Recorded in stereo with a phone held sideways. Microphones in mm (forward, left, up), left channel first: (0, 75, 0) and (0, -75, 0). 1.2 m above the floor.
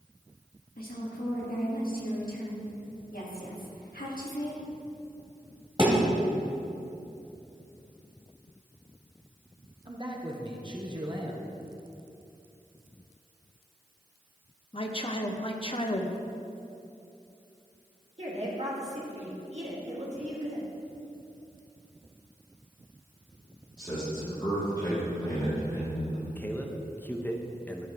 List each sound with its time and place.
0.8 s a woman speaking: 75° left (ahead or behind), 1.8 m
5.8 s a thud: 35° right (ahead or behind), 1.8 m
9.9 s a man speaking: 30° right (ahead or behind), 0.9 m
14.7 s a man speaking: 35° left (ahead or behind), 0.6 m
18.2 s a woman speaking: 45° right (ahead or behind), 1.9 m
23.8 s a man speaking: 30° left (ahead or behind), 3 m
26.3 s a man speaking: 10° left (ahead or behind), 0.8 m